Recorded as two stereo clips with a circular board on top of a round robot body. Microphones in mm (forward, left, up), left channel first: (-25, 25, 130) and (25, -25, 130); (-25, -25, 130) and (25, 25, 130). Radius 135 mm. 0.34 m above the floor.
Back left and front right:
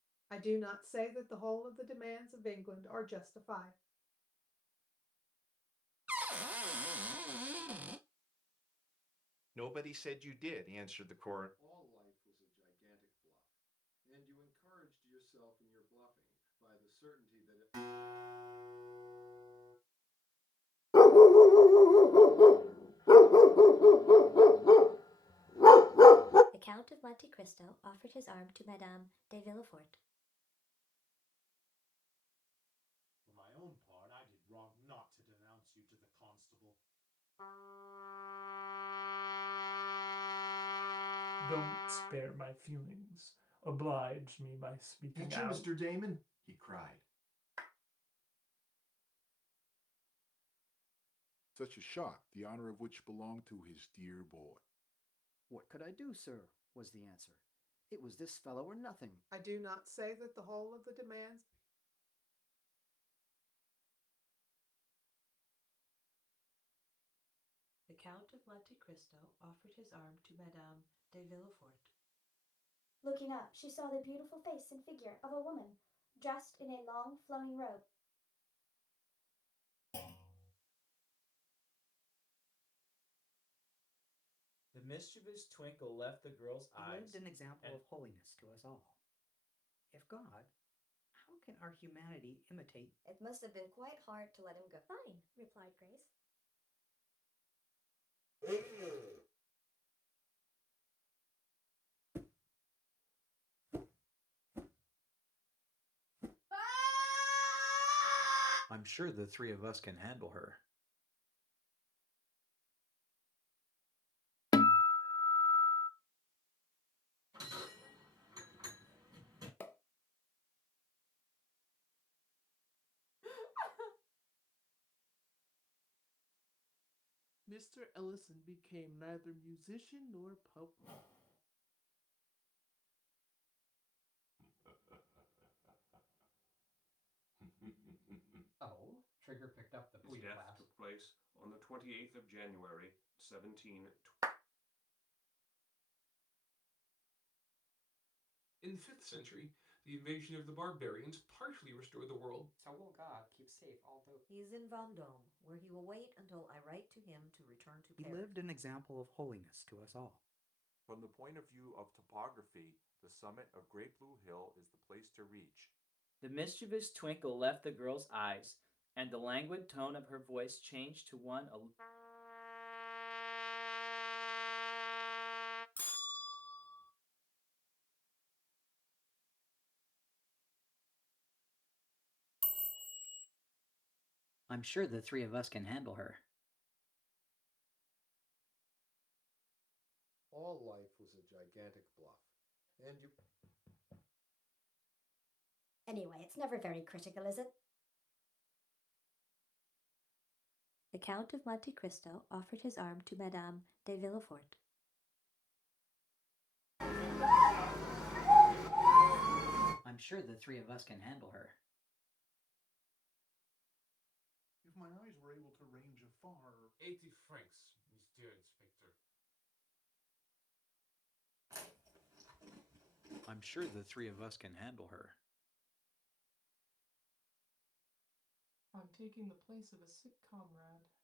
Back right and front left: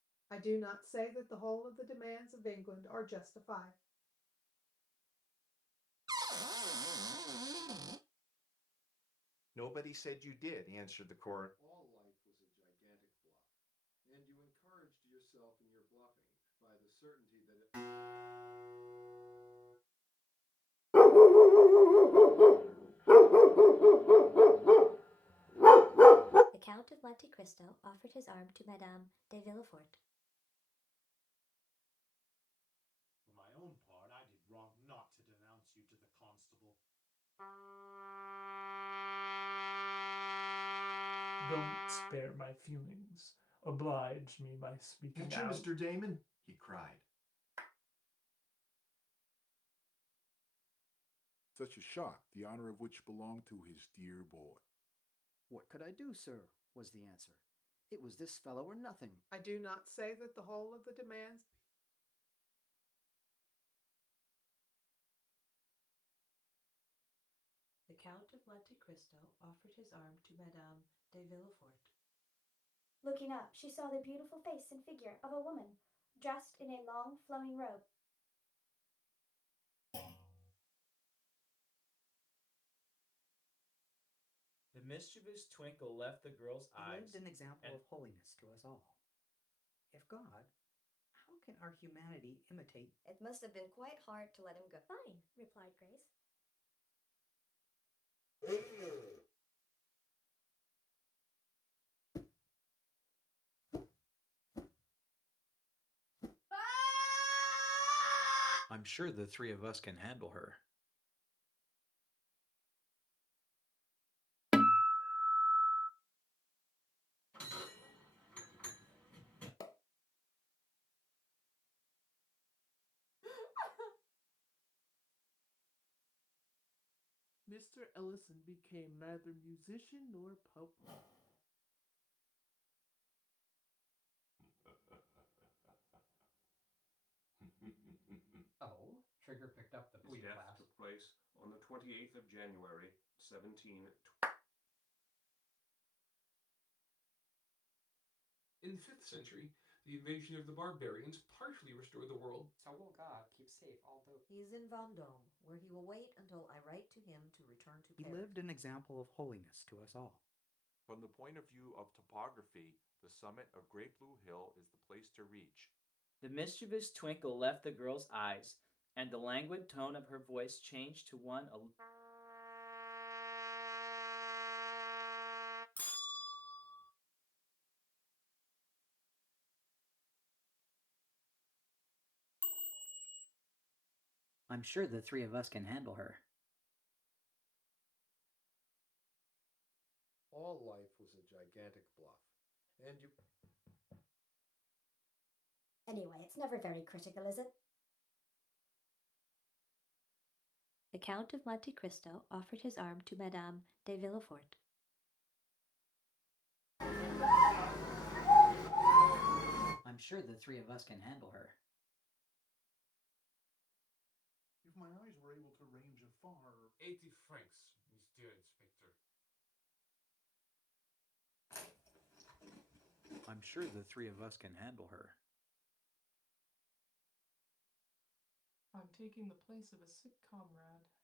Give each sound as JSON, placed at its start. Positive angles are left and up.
{"t": 0.3, "sound": "a woman speaking", "azimuth_deg": -140, "distance_m": 1.5}
{"t": 6.1, "sound": "a cupboard door", "azimuth_deg": 25, "distance_m": 0.5}
{"t": 9.6, "sound": "a man speaking", "azimuth_deg": -125, "distance_m": 1.5}
{"t": 11.6, "sound": "a man speaking", "azimuth_deg": -125, "distance_m": 5.0}
{"t": 17.7, "sound": "a guitar", "azimuth_deg": -30, "distance_m": 4.0}
{"t": 20.9, "sound": "a dog barking", "azimuth_deg": 155, "distance_m": 0.6}
{"t": 26.5, "sound": "a woman speaking", "azimuth_deg": -165, "distance_m": 1.7}
{"t": 33.3, "sound": "a man speaking", "azimuth_deg": -40, "distance_m": 4.0}
{"t": 37.4, "sound": "a trumpet", "azimuth_deg": 140, "distance_m": 1.5}
{"t": 41.4, "sound": "a woman speaking", "azimuth_deg": -95, "distance_m": 2.5}
{"t": 45.1, "sound": "a man speaking", "azimuth_deg": -50, "distance_m": 5.5}
{"t": 47.6, "sound": "a clap", "azimuth_deg": -5, "distance_m": 3.0}
{"t": 51.6, "sound": "a man speaking", "azimuth_deg": -170, "distance_m": 0.9}
{"t": 55.5, "sound": "a man speaking", "azimuth_deg": 170, "distance_m": 0.9}
{"t": 59.3, "sound": "a woman speaking", "azimuth_deg": -65, "distance_m": 1.5}
{"t": 61.5, "sound": "whispering", "azimuth_deg": -55, "distance_m": 6.0}
{"t": 67.9, "sound": "a woman speaking", "azimuth_deg": -120, "distance_m": 5.0}
{"t": 73.0, "sound": "a woman speaking", "azimuth_deg": 165, "distance_m": 2.5}
{"t": 79.9, "sound": "a clunk", "azimuth_deg": -170, "distance_m": 1.7}
{"t": 84.7, "sound": "a man speaking", "azimuth_deg": 170, "distance_m": 2.5}
{"t": 86.8, "sound": "a man speaking", "azimuth_deg": -165, "distance_m": 1.8}
{"t": 93.0, "sound": "a woman speaking", "azimuth_deg": -55, "distance_m": 2.5}
{"t": 94.9, "sound": "a woman speaking", "azimuth_deg": -85, "distance_m": 2.0}
{"t": 98.4, "sound": "a blender", "azimuth_deg": -95, "distance_m": 2.5}
{"t": 102.2, "sound": "a whoosh", "azimuth_deg": -100, "distance_m": 1.0}
{"t": 106.5, "sound": "a shout", "azimuth_deg": -75, "distance_m": 3.5}
{"t": 108.7, "sound": "a man speaking", "azimuth_deg": -50, "distance_m": 1.2}
{"t": 114.5, "sound": "a guitar", "azimuth_deg": 130, "distance_m": 0.5}
{"t": 117.3, "sound": "a bell", "azimuth_deg": -65, "distance_m": 5.0}
{"t": 119.6, "sound": "a pop", "azimuth_deg": -160, "distance_m": 0.7}
{"t": 123.2, "sound": "laughter", "azimuth_deg": -145, "distance_m": 3.0}
{"t": 127.5, "sound": "a woman speaking", "azimuth_deg": -120, "distance_m": 1.3}
{"t": 130.8, "sound": "a whoosh", "azimuth_deg": -160, "distance_m": 3.5}
{"t": 134.4, "sound": "laughter", "azimuth_deg": -20, "distance_m": 3.5}
{"t": 138.6, "sound": "a man speaking", "azimuth_deg": -25, "distance_m": 3.0}
{"t": 140.0, "sound": "a man speaking", "azimuth_deg": -135, "distance_m": 4.0}
{"t": 144.2, "sound": "a clap", "azimuth_deg": -15, "distance_m": 1.3}
{"t": 148.6, "sound": "a man speaking", "azimuth_deg": -135, "distance_m": 5.0}
{"t": 152.6, "sound": "a man speaking", "azimuth_deg": 0, "distance_m": 3.5}
{"t": 154.3, "sound": "a woman speaking", "azimuth_deg": -100, "distance_m": 2.0}
{"t": 158.0, "sound": "a man speaking", "azimuth_deg": -85, "distance_m": 1.0}
{"t": 160.9, "sound": "a man speaking", "azimuth_deg": -65, "distance_m": 1.3}
{"t": 166.2, "sound": "a man speaking", "azimuth_deg": -85, "distance_m": 1.6}
{"t": 171.8, "sound": "a trumpet", "azimuth_deg": 60, "distance_m": 0.6}
{"t": 175.8, "sound": "a bell", "azimuth_deg": 180, "distance_m": 0.6}
{"t": 182.4, "sound": "a chime", "azimuth_deg": -130, "distance_m": 1.1}
{"t": 184.5, "sound": "a man speaking", "azimuth_deg": 60, "distance_m": 0.9}
{"t": 190.3, "sound": "a man speaking", "azimuth_deg": -75, "distance_m": 1.9}
{"t": 193.2, "sound": "knocking", "azimuth_deg": -170, "distance_m": 1.9}
{"t": 195.9, "sound": "a woman speaking", "azimuth_deg": -125, "distance_m": 2.0}
{"t": 200.9, "sound": "a woman speaking", "azimuth_deg": 160, "distance_m": 1.0}
{"t": 206.8, "sound": "a scream", "azimuth_deg": -125, "distance_m": 5.0}
{"t": 209.8, "sound": "a man speaking", "azimuth_deg": -155, "distance_m": 2.5}
{"t": 214.6, "sound": "a man speaking", "azimuth_deg": -145, "distance_m": 3.5}
{"t": 216.8, "sound": "a man speaking", "azimuth_deg": -70, "distance_m": 5.0}
{"t": 221.5, "sound": "chewing", "azimuth_deg": -85, "distance_m": 5.0}
{"t": 223.3, "sound": "a man speaking", "azimuth_deg": 50, "distance_m": 0.9}
{"t": 228.7, "sound": "a woman speaking", "azimuth_deg": -50, "distance_m": 3.0}